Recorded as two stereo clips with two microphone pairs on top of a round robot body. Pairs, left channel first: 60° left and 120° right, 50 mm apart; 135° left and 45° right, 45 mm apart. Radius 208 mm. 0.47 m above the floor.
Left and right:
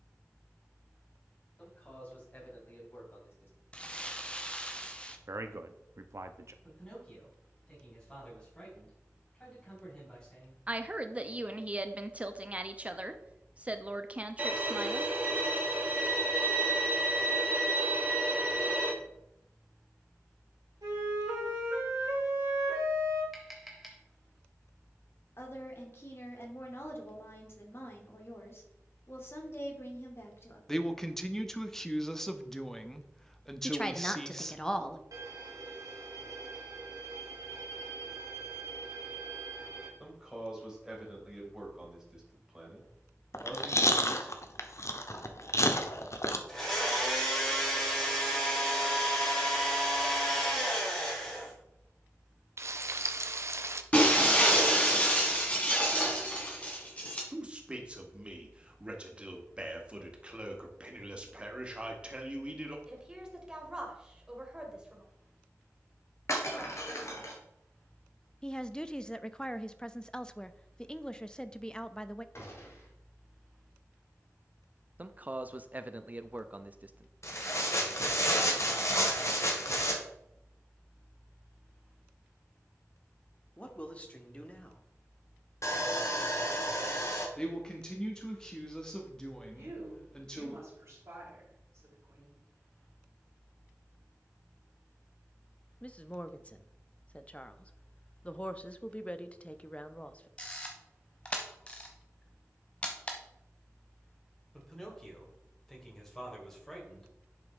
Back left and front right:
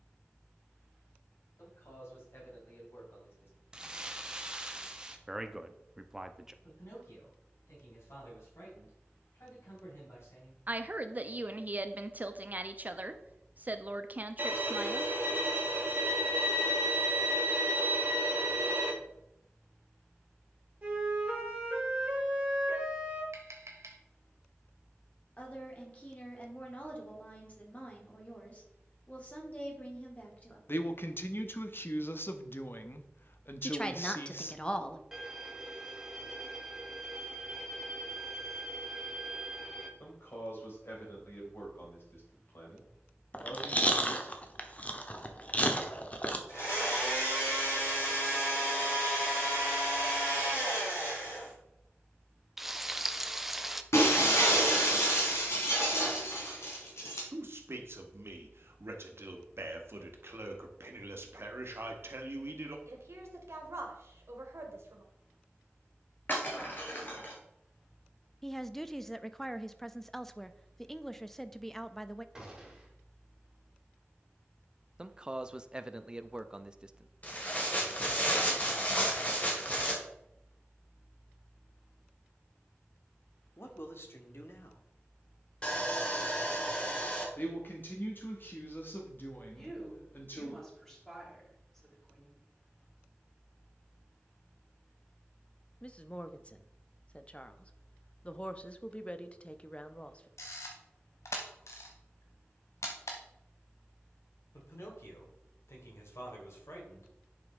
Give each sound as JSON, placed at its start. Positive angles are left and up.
{"t": 1.6, "sound": "a man speaking", "azimuth_deg": 125, "distance_m": 4.5}
{"t": 3.7, "sound": "crumpling", "azimuth_deg": 20, "distance_m": 1.2}
{"t": 5.3, "sound": "a man speaking", "azimuth_deg": -120, "distance_m": 0.9}
{"t": 6.6, "sound": "a man speaking", "azimuth_deg": 125, "distance_m": 5.0}
{"t": 10.7, "sound": "a woman speaking", "azimuth_deg": -55, "distance_m": 0.9}
{"t": 14.4, "sound": "a violin", "azimuth_deg": -60, "distance_m": 2.0}
{"t": 20.8, "sound": "a flute", "azimuth_deg": -105, "distance_m": 2.0}
{"t": 23.3, "sound": "tapping", "azimuth_deg": -35, "distance_m": 0.8}
{"t": 25.4, "sound": "a woman speaking", "azimuth_deg": 80, "distance_m": 2.5}
{"t": 30.7, "sound": "a man speaking", "azimuth_deg": 135, "distance_m": 1.1}
{"t": 33.6, "sound": "a woman speaking", "azimuth_deg": 95, "distance_m": 1.1}
{"t": 35.1, "sound": "a violin", "azimuth_deg": -125, "distance_m": 0.8}
{"t": 40.0, "sound": "a man speaking", "azimuth_deg": 160, "distance_m": 3.5}
{"t": 43.3, "sound": "chewing", "azimuth_deg": 80, "distance_m": 1.0}
{"t": 46.5, "sound": "a blender", "azimuth_deg": 140, "distance_m": 3.5}
{"t": 52.6, "sound": "frying", "azimuth_deg": -130, "distance_m": 0.8}
{"t": 53.9, "sound": "breaking glass", "azimuth_deg": 125, "distance_m": 2.5}
{"t": 57.3, "sound": "a man speaking", "azimuth_deg": -45, "distance_m": 1.7}
{"t": 62.9, "sound": "a woman speaking", "azimuth_deg": -40, "distance_m": 2.0}
{"t": 66.3, "sound": "breaking glass", "azimuth_deg": 90, "distance_m": 1.8}
{"t": 68.4, "sound": "a woman speaking", "azimuth_deg": 60, "distance_m": 0.7}
{"t": 72.3, "sound": "a gunshot", "azimuth_deg": 30, "distance_m": 1.7}
{"t": 75.0, "sound": "a man speaking", "azimuth_deg": -85, "distance_m": 0.8}
{"t": 77.2, "sound": "tearing paper", "azimuth_deg": 80, "distance_m": 2.0}
{"t": 83.6, "sound": "a man speaking", "azimuth_deg": 120, "distance_m": 1.7}
{"t": 85.6, "sound": "sawing", "azimuth_deg": 70, "distance_m": 1.9}
{"t": 87.4, "sound": "a man speaking", "azimuth_deg": 125, "distance_m": 1.6}
{"t": 89.5, "sound": "a woman speaking", "azimuth_deg": -140, "distance_m": 4.0}
{"t": 95.8, "sound": "a woman speaking", "azimuth_deg": 90, "distance_m": 0.9}
{"t": 100.4, "sound": "a camera shutter", "azimuth_deg": 135, "distance_m": 0.6}
{"t": 104.5, "sound": "a man speaking", "azimuth_deg": 140, "distance_m": 2.5}